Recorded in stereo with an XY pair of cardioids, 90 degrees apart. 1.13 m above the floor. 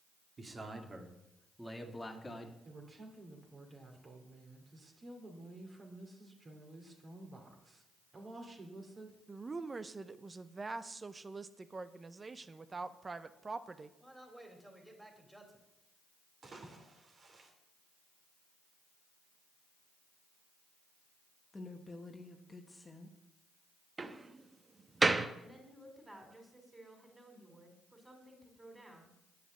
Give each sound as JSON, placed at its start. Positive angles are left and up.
{"t": 0.4, "sound": "a man speaking", "azimuth_deg": -40, "distance_m": 2.5}
{"t": 2.6, "sound": "a woman speaking", "azimuth_deg": -40, "distance_m": 2.5}
{"t": 9.3, "sound": "a woman speaking", "azimuth_deg": -30, "distance_m": 0.8}
{"t": 14.0, "sound": "a man speaking", "azimuth_deg": -10, "distance_m": 3.5}
{"t": 16.4, "sound": "a splash", "azimuth_deg": -50, "distance_m": 2.5}
{"t": 21.5, "sound": "a woman speaking", "azimuth_deg": 25, "distance_m": 1.4}
{"t": 24.0, "sound": "a door slam", "azimuth_deg": -30, "distance_m": 0.9}
{"t": 25.4, "sound": "a woman speaking", "azimuth_deg": -15, "distance_m": 4.0}